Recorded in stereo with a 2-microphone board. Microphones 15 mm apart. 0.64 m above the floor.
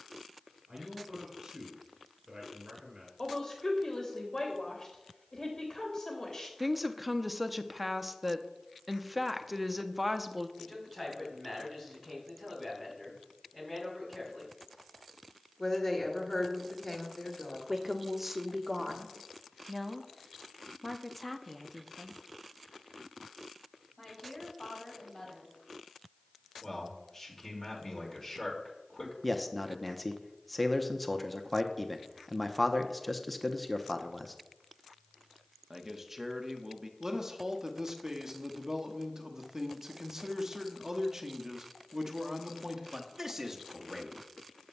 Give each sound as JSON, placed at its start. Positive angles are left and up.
{"t": 0.7, "sound": "a man speaking", "side_deg": -50, "distance_m": 3.5}
{"t": 3.2, "sound": "a woman speaking", "side_deg": 40, "distance_m": 3.0}
{"t": 6.6, "sound": "a woman speaking", "side_deg": -10, "distance_m": 0.6}
{"t": 10.6, "sound": "a man speaking", "side_deg": 20, "distance_m": 4.0}
{"t": 15.6, "sound": "a woman speaking", "side_deg": 25, "distance_m": 1.9}
{"t": 17.7, "sound": "a woman speaking", "side_deg": -20, "distance_m": 1.1}
{"t": 19.7, "sound": "a woman speaking", "side_deg": 5, "distance_m": 0.6}
{"t": 24.0, "sound": "a woman speaking", "side_deg": 45, "distance_m": 3.5}
{"t": 26.6, "sound": "a man speaking", "side_deg": 30, "distance_m": 2.0}
{"t": 29.2, "sound": "a man speaking", "side_deg": 0, "distance_m": 0.7}
{"t": 35.7, "sound": "a man speaking", "side_deg": -25, "distance_m": 0.9}
{"t": 37.0, "sound": "a man speaking", "side_deg": -35, "distance_m": 1.0}
{"t": 42.9, "sound": "a man speaking", "side_deg": -30, "distance_m": 1.1}